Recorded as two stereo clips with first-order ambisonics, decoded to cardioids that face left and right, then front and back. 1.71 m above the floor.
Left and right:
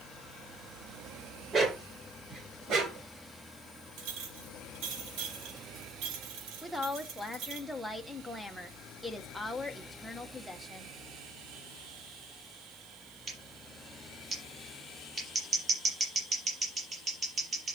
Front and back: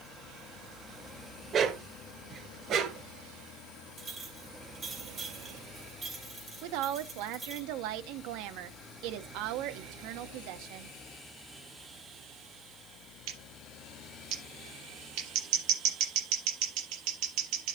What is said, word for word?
With all its laughter and delight and glamour, it is our eternal possession.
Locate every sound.
1.5 s a dog barking: 145° right, 1.6 m; by 3.1 s 135° right, 2.5 m
4.0 s a clink: 105° right, 3 m
6.6 s a woman speaking: straight behind, 1.2 m
13.3 s scissors: 160° right, 7.5 m